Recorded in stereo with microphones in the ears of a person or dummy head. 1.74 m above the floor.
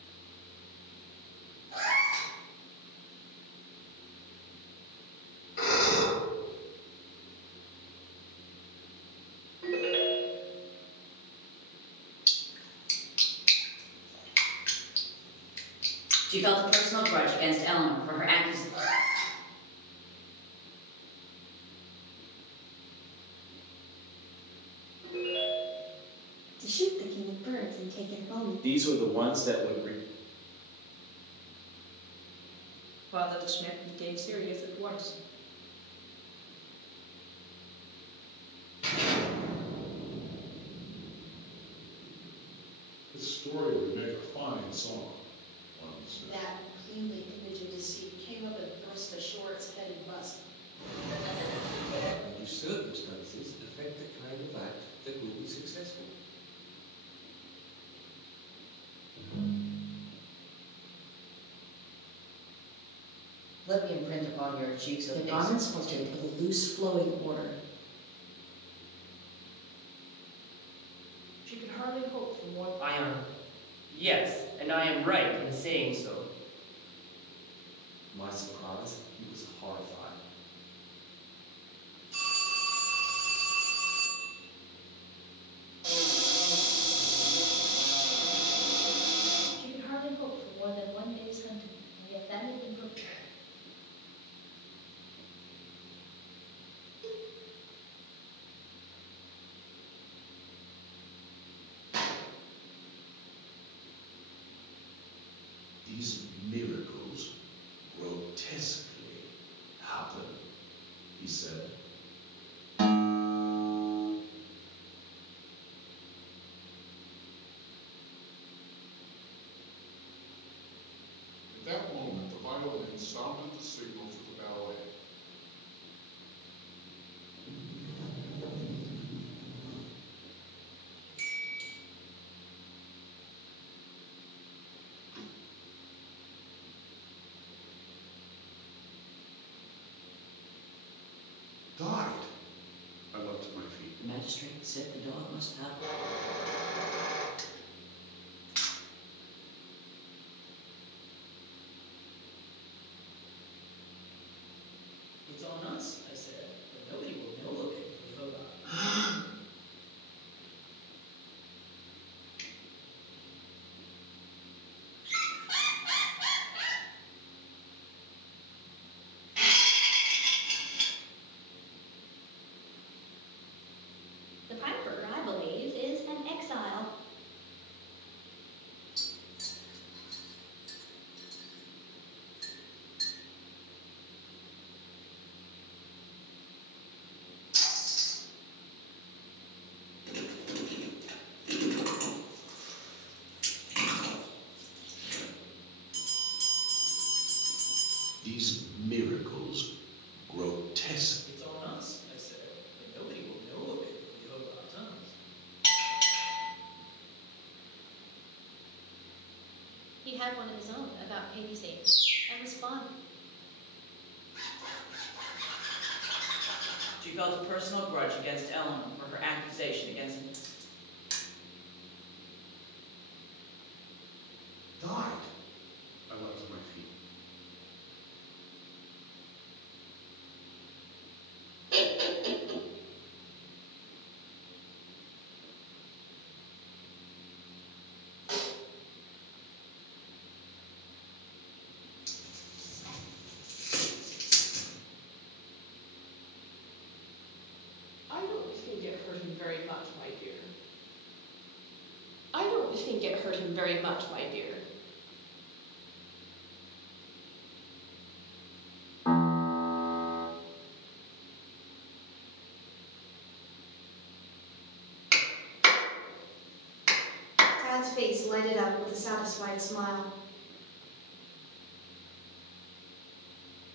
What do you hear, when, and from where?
1.7 s a cat meowing: 25° left (ahead or behind), 2.0 m
5.6 s breathing: 45° left (ahead or behind), 0.7 m
9.6 s a ringtone: 25° right (ahead or behind), 1.5 m
12.3 s a splash: 15° left (ahead or behind), 0.7 m
16.3 s a woman speaking: 15° left (ahead or behind), 1.8 m
18.7 s a cat meowing: 30° right (ahead or behind), 1.9 m
25.0 s a ringtone: 15° right (ahead or behind), 1.4 m
26.6 s a woman speaking: 15° left (ahead or behind), 0.9 m
28.6 s a man speaking: 10° right (ahead or behind), 0.5 m
33.1 s a woman speaking: 85° right, 0.8 m
38.8 s an explosion: 35° left (ahead or behind), 1.4 m
43.1 s a man speaking: 25° left (ahead or behind), 1.2 m
46.1 s a woman speaking: 25° left (ahead or behind), 1.3 m
50.8 s laughter: centre (ahead or behind), 1.8 m
52.2 s a man speaking: centre (ahead or behind), 1.7 m
59.1 s a ringtone: 15° right (ahead or behind), 1.9 m
63.6 s a man speaking: 25° left (ahead or behind), 1.6 m
65.1 s a woman speaking: 30° right (ahead or behind), 0.5 m
71.5 s a woman speaking: 50° right (ahead or behind), 0.7 m
72.8 s a man speaking: 5° right (ahead or behind), 1.0 m
78.1 s a man speaking: 30° left (ahead or behind), 1.9 m
82.1 s a phone ringing: 15° right (ahead or behind), 1.4 m
85.8 s a cupboard door: 60° right (ahead or behind), 1.3 m
89.6 s a woman speaking: 45° left (ahead or behind), 0.7 m
93.0 s whispering: 35° left (ahead or behind), 0.7 m
97.0 s a cowbell: 55° right (ahead or behind), 1.0 m
101.9 s a gunshot: 55° right (ahead or behind), 0.5 m
105.8 s a man speaking: 65° right (ahead or behind), 1.2 m
112.8 s a guitar: 40° right (ahead or behind), 1.5 m
121.5 s a man speaking: 45° right (ahead or behind), 1.1 m
127.5 s a sliding door: 5° left (ahead or behind), 1.0 m
131.2 s a chime: 40° right (ahead or behind), 1.1 m
135.1 s a drawer: 15° left (ahead or behind), 1.9 m
141.8 s a man speaking: 50° right (ahead or behind), 0.5 m
144.0 s a man speaking: 10° right (ahead or behind), 2.0 m
145.8 s a squeak: 30° left (ahead or behind), 1.7 m
147.4 s a camera shutter: 5° left (ahead or behind), 1.0 m
155.3 s a man speaking: 25° left (ahead or behind), 1.6 m
158.6 s a gasp: 5° left (ahead or behind), 0.6 m
162.4 s dripping: 65° left (ahead or behind), 0.5 m
165.0 s a squeak: 20° left (ahead or behind), 1.5 m
169.4 s a whoosh: 5° right (ahead or behind), 1.6 m
174.5 s a woman speaking: 35° right (ahead or behind), 0.7 m
179.0 s tapping: centre (ahead or behind), 1.8 m
187.5 s a splash: 30° right (ahead or behind), 1.6 m
190.1 s chewing: 55° right (ahead or behind), 1.6 m
195.9 s a bell: 65° right (ahead or behind), 1.3 m
198.2 s a man speaking: 25° right (ahead or behind), 0.6 m
201.2 s a man speaking: 5° left (ahead or behind), 1.4 m
205.6 s a bell: 25° left (ahead or behind), 1.3 m
210.1 s a woman speaking: 30° right (ahead or behind), 0.5 m
211.8 s a bird: 30° left (ahead or behind), 1.4 m
214.3 s a zipper: 15° left (ahead or behind), 1.6 m
217.0 s a woman speaking: 40° left (ahead or behind), 0.6 m
220.3 s a camera shutter: 30° right (ahead or behind), 0.6 m
224.8 s a man speaking: 20° right (ahead or behind), 1.9 m
231.7 s laughter: 75° right (ahead or behind), 1.0 m
238.3 s a snare drum: 65° right (ahead or behind), 1.4 m
242.1 s tearing paper: 25° left (ahead or behind), 1.5 m
248.1 s a woman speaking: 20° left (ahead or behind), 1.4 m
252.3 s a woman speaking: 35° right (ahead or behind), 0.6 m
259.1 s a piano: 20° left (ahead or behind), 0.6 m
265.1 s a clap: 60° right (ahead or behind), 1.1 m
267.6 s a woman speaking: 10° left (ahead or behind), 1.3 m